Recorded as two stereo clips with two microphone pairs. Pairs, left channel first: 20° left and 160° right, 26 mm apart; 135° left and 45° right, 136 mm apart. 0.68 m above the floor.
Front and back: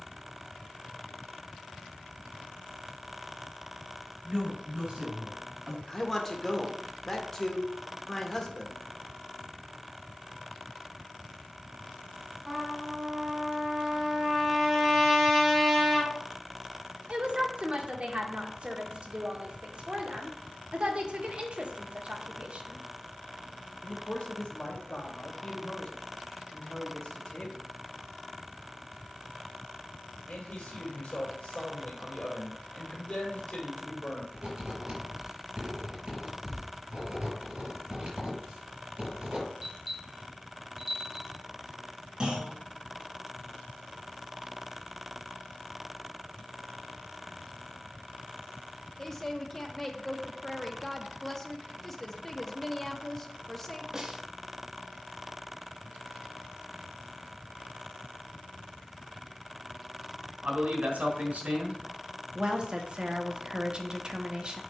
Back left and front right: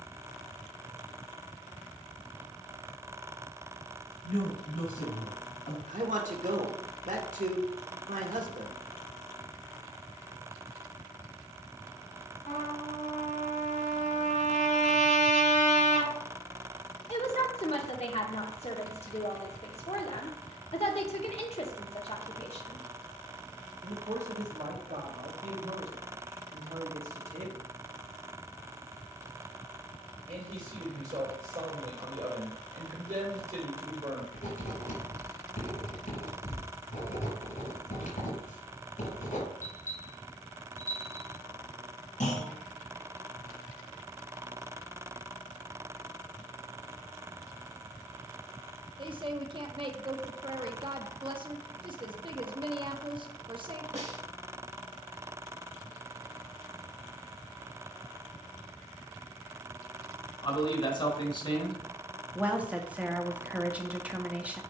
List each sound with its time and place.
4.2 s a woman speaking: 150° left, 4.5 m
5.9 s a man speaking: 55° right, 1.6 m
12.4 s a trumpet: 115° left, 3 m
17.1 s a woman speaking: 165° left, 1.5 m
23.8 s a man speaking: 25° right, 2.5 m
30.3 s a man speaking: 25° right, 3 m
34.3 s writing: 150° left, 5 m
39.6 s a bell: 125° left, 3.5 m
42.2 s a clunk: 145° left, 2.5 m
49.0 s a woman speaking: 55° right, 1.0 m
53.9 s a snare drum: 85° right, 1.2 m
60.4 s a man speaking: straight behind, 2.5 m
62.4 s a woman speaking: 125° right, 1.2 m